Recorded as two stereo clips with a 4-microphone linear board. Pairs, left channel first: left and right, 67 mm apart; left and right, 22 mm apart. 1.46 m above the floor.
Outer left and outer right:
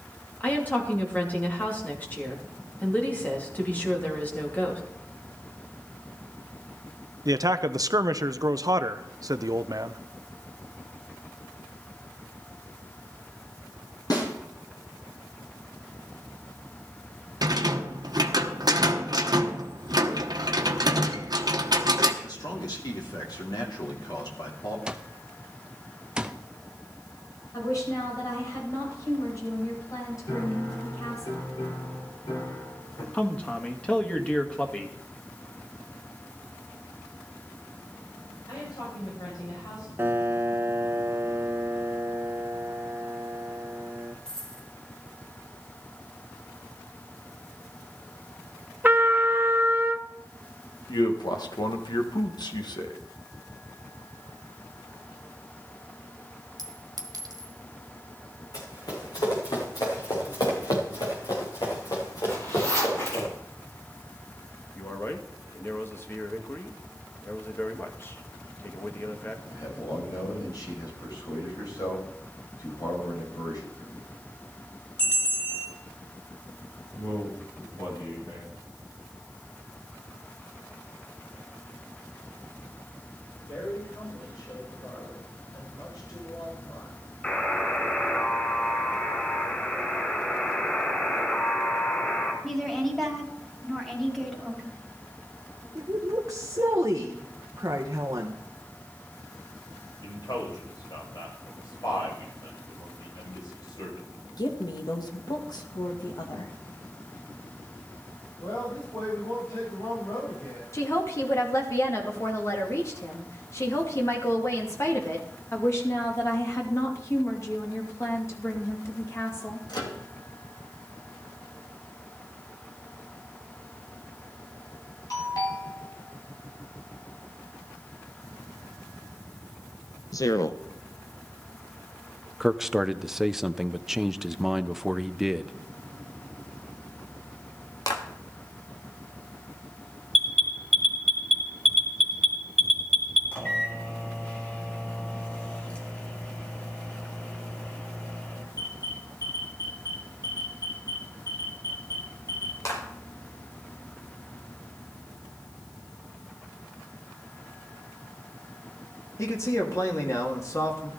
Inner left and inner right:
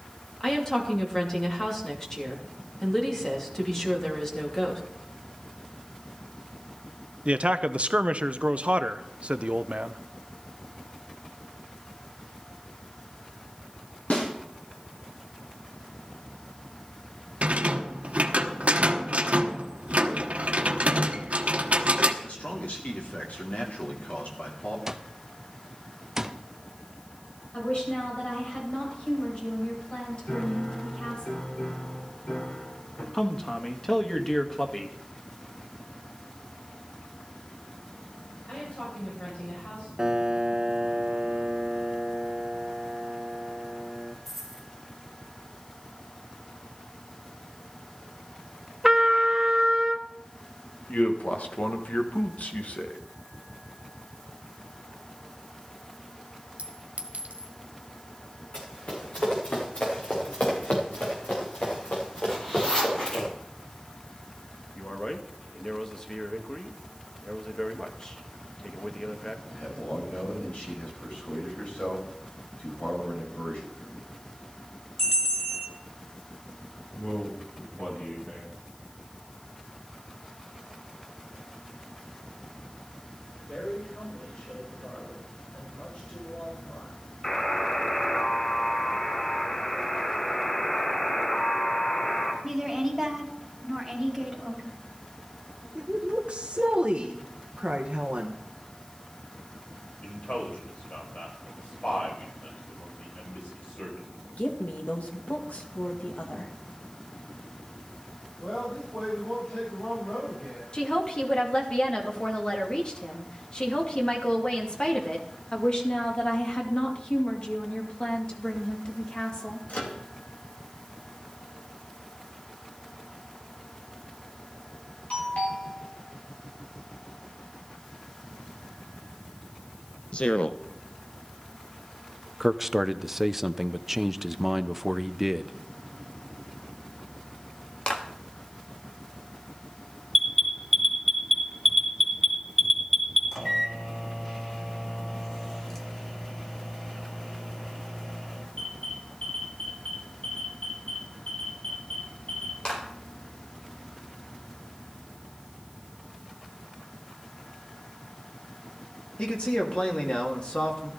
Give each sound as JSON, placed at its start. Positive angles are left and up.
{"t": 0.4, "sound": "a woman speaking", "side_deg": 25, "distance_m": 3.0}
{"t": 7.2, "sound": "a man speaking", "side_deg": -60, "distance_m": 0.7}
{"t": 14.1, "sound": "a snare drum", "side_deg": 70, "distance_m": 4.0}
{"t": 17.4, "sound": "a rattle", "side_deg": -70, "distance_m": 1.1}
{"t": 22.2, "sound": "a man speaking", "side_deg": 85, "distance_m": 3.5}
{"t": 24.9, "sound": "an alarm clock", "side_deg": -15, "distance_m": 0.7}
{"t": 27.5, "sound": "a woman speaking", "side_deg": 55, "distance_m": 7.0}
{"t": 30.3, "sound": "a piano", "side_deg": 70, "distance_m": 3.0}
{"t": 33.1, "sound": "a man speaking", "side_deg": 20, "distance_m": 1.5}
{"t": 38.5, "sound": "a woman speaking", "side_deg": 85, "distance_m": 6.5}
{"t": 40.0, "sound": "a piano", "side_deg": -30, "distance_m": 0.7}
{"t": 44.2, "sound": "a dropped coin", "side_deg": 10, "distance_m": 5.0}
{"t": 48.8, "sound": "a trumpet", "side_deg": -25, "distance_m": 1.0}
{"t": 50.9, "sound": "a man speaking", "side_deg": 85, "distance_m": 1.4}
{"t": 56.6, "sound": "a clink", "side_deg": -70, "distance_m": 1.8}
{"t": 58.5, "sound": "running footsteps", "side_deg": 70, "distance_m": 4.5}
{"t": 62.3, "sound": "a zipper", "side_deg": 40, "distance_m": 8.5}
{"t": 64.8, "sound": "a man speaking", "side_deg": 35, "distance_m": 1.6}
{"t": 69.5, "sound": "a man speaking", "side_deg": 70, "distance_m": 6.0}
{"t": 75.0, "sound": "a bell", "side_deg": 15, "distance_m": 2.5}
{"t": 76.9, "sound": "a man speaking", "side_deg": 85, "distance_m": 7.5}
{"t": 83.5, "sound": "a man speaking", "side_deg": 75, "distance_m": 7.0}
{"t": 87.2, "sound": "a buzzer", "side_deg": 20, "distance_m": 3.0}
{"t": 92.4, "sound": "a woman speaking", "side_deg": 5, "distance_m": 4.0}
{"t": 95.8, "sound": "a woman speaking", "side_deg": -55, "distance_m": 1.3}
{"t": 100.0, "sound": "a man speaking", "side_deg": 80, "distance_m": 5.5}
{"t": 104.4, "sound": "a woman speaking", "side_deg": 75, "distance_m": 1.7}
{"t": 108.4, "sound": "a man speaking", "side_deg": 55, "distance_m": 8.0}
{"t": 110.7, "sound": "a woman speaking", "side_deg": 45, "distance_m": 2.5}
{"t": 115.5, "sound": "a woman speaking", "side_deg": 45, "distance_m": 2.5}
{"t": 119.7, "sound": "a microwave", "side_deg": 75, "distance_m": 2.5}
{"t": 125.1, "sound": "a doorbell", "side_deg": 65, "distance_m": 6.5}
{"t": 130.1, "sound": "a man speaking", "side_deg": 55, "distance_m": 0.8}
{"t": 132.4, "sound": "a man speaking", "side_deg": -5, "distance_m": 0.6}
{"t": 137.9, "sound": "a clap", "side_deg": 65, "distance_m": 1.6}
{"t": 140.1, "sound": "an alarm", "side_deg": 0, "distance_m": 2.0}
{"t": 143.3, "sound": "a microwave", "side_deg": 20, "distance_m": 2.0}
{"t": 148.6, "sound": "an alarm", "side_deg": 55, "distance_m": 8.5}
{"t": 152.7, "sound": "a clap", "side_deg": 50, "distance_m": 4.5}
{"t": 159.2, "sound": "a man speaking", "side_deg": 50, "distance_m": 2.0}